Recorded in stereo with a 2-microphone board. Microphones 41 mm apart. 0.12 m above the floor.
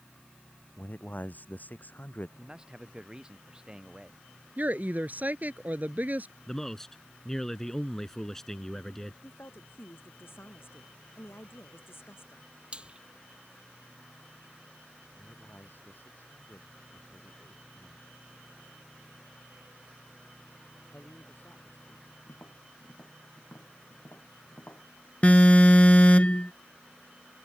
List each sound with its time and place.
0.8 s a man speaking: 45° left (ahead or behind); by 2.3 s 50° left (ahead or behind)
2.4 s a man speaking: 20° right (ahead or behind)
4.6 s a woman speaking: 45° right (ahead or behind)
6.5 s a man speaking: 10° left (ahead or behind)
9.2 s a woman speaking: 65° left (ahead or behind)
12.7 s frying: 30° right (ahead or behind)
15.2 s a man speaking: 55° left (ahead or behind)
20.9 s a man speaking: 50° left (ahead or behind)
22.3 s tapping: 65° left (ahead or behind)
25.2 s an alarm: 35° left (ahead or behind)